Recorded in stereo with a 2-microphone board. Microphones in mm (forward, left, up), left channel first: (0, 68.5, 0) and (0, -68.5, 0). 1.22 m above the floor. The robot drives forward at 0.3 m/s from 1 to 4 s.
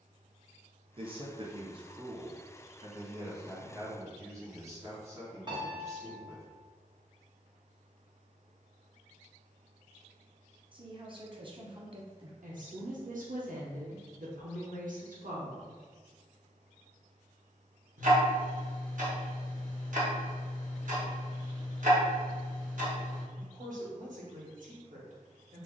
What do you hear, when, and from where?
1.0 s a man speaking: 40° right (ahead or behind), 0.6 m; by 6.4 s 20° right (ahead or behind), 1.1 m
5.5 s a piano: 30° right (ahead or behind), 0.8 m
10.7 s a woman speaking: 40° right (ahead or behind), 0.6 m
12.4 s a woman speaking: 75° right (ahead or behind), 0.7 m
18.0 s ticking: 70° right (ahead or behind), 1.0 m
23.3 s a woman speaking: 70° right (ahead or behind), 1.0 m